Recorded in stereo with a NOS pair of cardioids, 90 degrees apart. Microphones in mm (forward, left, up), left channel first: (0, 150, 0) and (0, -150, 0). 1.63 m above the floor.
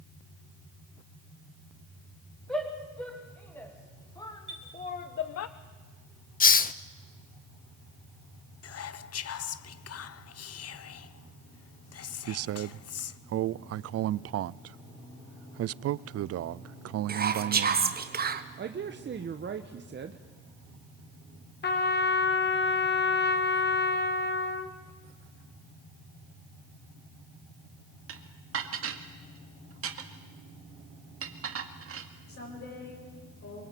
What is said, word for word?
He said, "Oh, I call him Pont." I spoke to the dog, calling him by name. Just begun. I dare say you're right, he said. Someday,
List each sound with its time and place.
2.5 s a shout: 5° left, 4.5 m; by 5.5 s 65° left, 0.7 m
4.5 s a chime: 45° right, 4 m
6.4 s a hiss: 30° left, 0.8 m
8.6 s whispering: 50° left, 1.0 m
12.3 s a man speaking: 55° right, 0.5 m
17.1 s whispering: 30° right, 1.2 m
18.6 s a man speaking: 35° right, 1.2 m
21.6 s a trumpet: 35° left, 2 m
28.1 s dishes clattering: 50° right, 2 m
32.3 s a woman speaking: 50° left, 7 m